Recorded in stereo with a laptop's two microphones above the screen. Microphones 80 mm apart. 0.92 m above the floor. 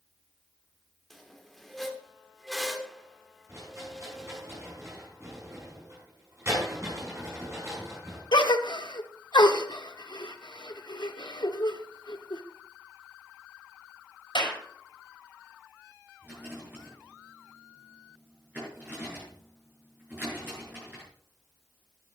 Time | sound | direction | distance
1.1 | a squeak | centre (ahead or behind) | 1.1 m
3.5 | a rattle | 35° right (ahead or behind) | 5.5 m
8.3 | a gasp | 70° left (ahead or behind) | 1.0 m
14.3 | a clap | 80° left | 4.5 m
16.2 | a rattle | 25° right (ahead or behind) | 6.5 m